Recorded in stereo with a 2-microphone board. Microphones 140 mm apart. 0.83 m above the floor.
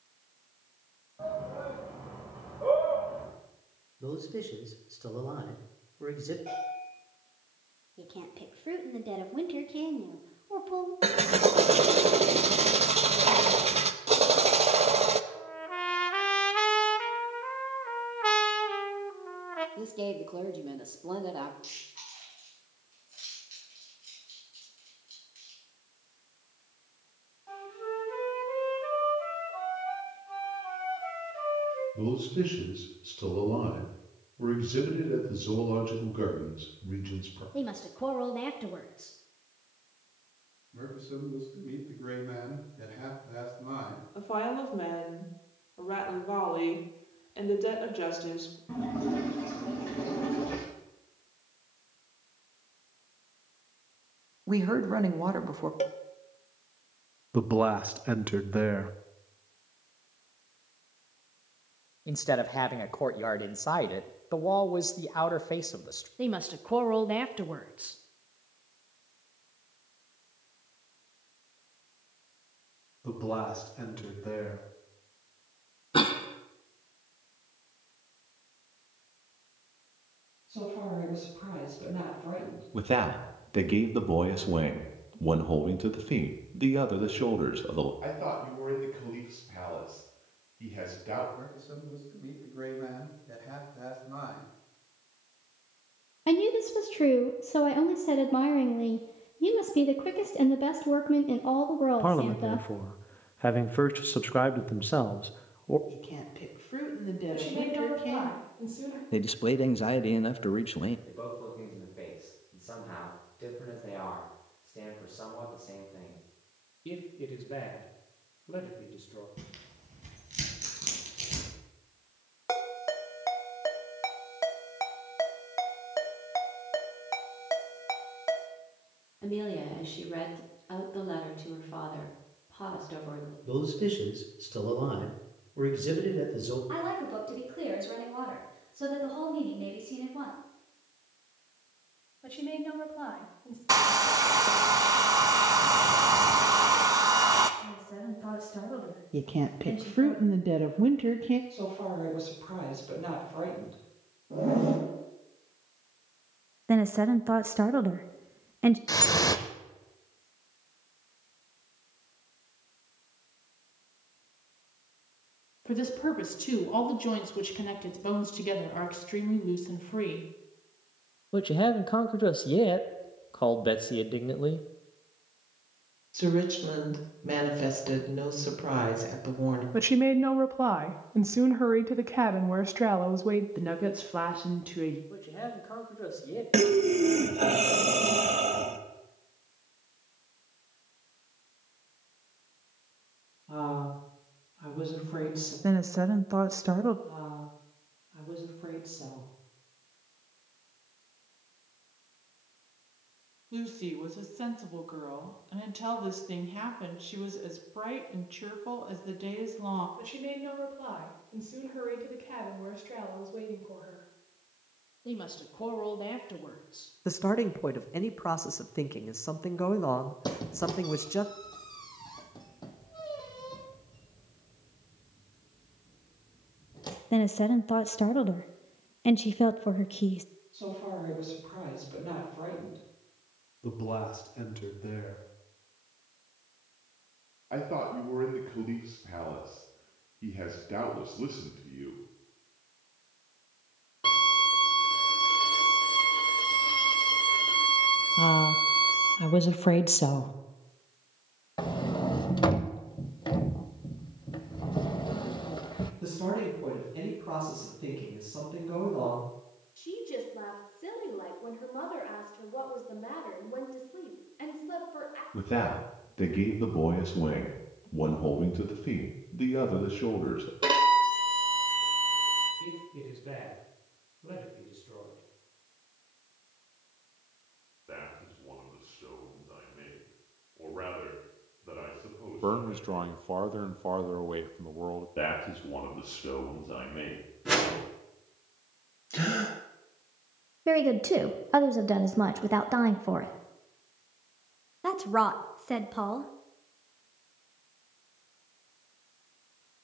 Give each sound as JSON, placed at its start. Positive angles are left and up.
{"t": 1.2, "sound": "a shout", "side_deg": -30, "distance_m": 4.0}
{"t": 4.0, "sound": "a man speaking", "side_deg": -25, "distance_m": 2.0}
{"t": 6.5, "sound": "a bell", "side_deg": -80, "distance_m": 8.5}
{"t": 8.0, "sound": "a woman speaking", "side_deg": -40, "distance_m": 1.6}
{"t": 11.0, "sound": "a drill", "side_deg": -50, "distance_m": 0.5}
{"t": 15.3, "sound": "a trumpet", "side_deg": 10, "distance_m": 0.8}
{"t": 19.8, "sound": "a woman speaking", "side_deg": -35, "distance_m": 1.4}
{"t": 21.6, "sound": "chewing", "side_deg": -85, "distance_m": 7.5}
{"t": 27.5, "sound": "a flute", "side_deg": 10, "distance_m": 6.5}
{"t": 31.9, "sound": "a man speaking", "side_deg": -80, "distance_m": 4.0}
{"t": 37.5, "sound": "a woman speaking", "side_deg": 5, "distance_m": 1.1}
{"t": 40.7, "sound": "a man speaking", "side_deg": -75, "distance_m": 8.5}
{"t": 44.1, "sound": "a woman speaking", "side_deg": 45, "distance_m": 2.5}
{"t": 48.7, "sound": "a splash", "side_deg": 15, "distance_m": 4.0}
{"t": 54.5, "sound": "a woman speaking", "side_deg": -25, "distance_m": 1.0}
{"t": 55.8, "sound": "a cowbell", "side_deg": 55, "distance_m": 0.7}
{"t": 57.3, "sound": "a man speaking", "side_deg": -10, "distance_m": 0.6}
{"t": 62.1, "sound": "a man speaking", "side_deg": 25, "distance_m": 0.5}
{"t": 66.2, "sound": "a woman speaking", "side_deg": -10, "distance_m": 0.8}
{"t": 73.0, "sound": "a man speaking", "side_deg": 5, "distance_m": 4.5}
{"t": 75.9, "sound": "a cough", "side_deg": 40, "distance_m": 1.7}
{"t": 80.5, "sound": "a woman speaking", "side_deg": -50, "distance_m": 7.5}
{"t": 82.7, "sound": "a man speaking", "side_deg": -45, "distance_m": 1.1}
{"t": 88.0, "sound": "a man speaking", "side_deg": -80, "distance_m": 5.0}
{"t": 91.3, "sound": "a man speaking", "side_deg": -25, "distance_m": 4.5}
{"t": 96.3, "sound": "a woman speaking", "side_deg": 50, "distance_m": 0.6}
{"t": 102.0, "sound": "a man speaking", "side_deg": 15, "distance_m": 0.7}
{"t": 105.9, "sound": "a woman speaking", "side_deg": 55, "distance_m": 2.5}
{"t": 107.3, "sound": "a woman speaking", "side_deg": -40, "distance_m": 5.5}
{"t": 109.1, "sound": "a man speaking", "side_deg": 45, "distance_m": 0.5}
{"t": 111.1, "sound": "a man speaking", "side_deg": 15, "distance_m": 4.5}
{"t": 116.8, "sound": "a man speaking", "side_deg": 50, "distance_m": 2.0}
{"t": 119.4, "sound": "tearing paper", "side_deg": -65, "distance_m": 3.0}
{"t": 122.5, "sound": "a ringtone", "side_deg": 20, "distance_m": 1.0}
{"t": 129.2, "sound": "a woman speaking", "side_deg": 15, "distance_m": 2.5}
{"t": 133.4, "sound": "a man speaking", "side_deg": -65, "distance_m": 3.0}
{"t": 136.7, "sound": "a woman speaking", "side_deg": -40, "distance_m": 6.5}
{"t": 142.2, "sound": "a woman speaking", "side_deg": 10, "distance_m": 2.5}
{"t": 143.7, "sound": "a hair dryer", "side_deg": -25, "distance_m": 0.7}
{"t": 147.6, "sound": "a woman speaking", "side_deg": -10, "distance_m": 4.5}
{"t": 149.1, "sound": "a woman speaking", "side_deg": -55, "distance_m": 0.6}
{"t": 151.5, "sound": "a woman speaking", "side_deg": -45, "distance_m": 4.5}
{"t": 154.3, "sound": "a zipper", "side_deg": -85, "distance_m": 8.5}
{"t": 156.7, "sound": "a woman speaking", "side_deg": -15, "distance_m": 0.7}
{"t": 158.9, "sound": "dripping", "side_deg": 25, "distance_m": 0.6}
{"t": 165.7, "sound": "a woman speaking", "side_deg": 75, "distance_m": 1.8}
{"t": 171.3, "sound": "a man speaking", "side_deg": 35, "distance_m": 0.5}
{"t": 176.1, "sound": "a woman speaking", "side_deg": -70, "distance_m": 2.5}
{"t": 179.7, "sound": "a woman speaking", "side_deg": -20, "distance_m": 0.8}
{"t": 183.6, "sound": "a woman speaking", "side_deg": -10, "distance_m": 0.9}
{"t": 185.1, "sound": "a man speaking", "side_deg": 20, "distance_m": 2.5}
{"t": 186.5, "sound": "breathing", "side_deg": -55, "distance_m": 0.8}
{"t": 193.5, "sound": "a woman speaking", "side_deg": -45, "distance_m": 7.5}
{"t": 195.6, "sound": "a woman speaking", "side_deg": -20, "distance_m": 0.7}
{"t": 197.1, "sound": "a woman speaking", "side_deg": -45, "distance_m": 2.0}
{"t": 203.5, "sound": "a woman speaking", "side_deg": -50, "distance_m": 2.0}
{"t": 210.0, "sound": "a woman speaking", "side_deg": -65, "distance_m": 3.0}
{"t": 215.1, "sound": "a woman speaking", "side_deg": 35, "distance_m": 1.5}
{"t": 217.1, "sound": "a man speaking", "side_deg": 20, "distance_m": 0.6}
{"t": 220.2, "sound": "a squeak", "side_deg": 30, "distance_m": 1.6}
{"t": 227.1, "sound": "a woman speaking", "side_deg": 50, "distance_m": 0.5}
{"t": 230.5, "sound": "a woman speaking", "side_deg": -60, "distance_m": 8.5}
{"t": 233.6, "sound": "a man speaking", "side_deg": 75, "distance_m": 1.8}
{"t": 237.5, "sound": "a man speaking", "side_deg": -70, "distance_m": 1.6}
{"t": 244.0, "sound": "a violin", "side_deg": 35, "distance_m": 0.7}
{"t": 248.2, "sound": "a woman speaking", "side_deg": 50, "distance_m": 0.6}
{"t": 251.6, "sound": "a sliding door", "side_deg": 35, "distance_m": 0.7}
{"t": 256.0, "sound": "a man speaking", "side_deg": -40, "distance_m": 7.0}
{"t": 259.8, "sound": "a woman speaking", "side_deg": 75, "distance_m": 2.5}
{"t": 265.3, "sound": "a man speaking", "side_deg": 50, "distance_m": 1.4}
{"t": 270.6, "sound": "a violin", "side_deg": -35, "distance_m": 2.5}
{"t": 272.6, "sound": "a man speaking", "side_deg": -55, "distance_m": 7.5}
{"t": 277.9, "sound": "a man speaking", "side_deg": -30, "distance_m": 3.5}
{"t": 282.4, "sound": "a man speaking", "side_deg": -40, "distance_m": 0.6}
{"t": 285.2, "sound": "a man speaking", "side_deg": 60, "distance_m": 1.4}
{"t": 287.4, "sound": "a whoosh", "side_deg": 0, "distance_m": 7.0}
{"t": 289.1, "sound": "a gasp", "side_deg": 15, "distance_m": 5.5}
{"t": 290.7, "sound": "a woman speaking", "side_deg": -20, "distance_m": 0.7}
{"t": 294.8, "sound": "a woman speaking", "side_deg": 0, "distance_m": 0.9}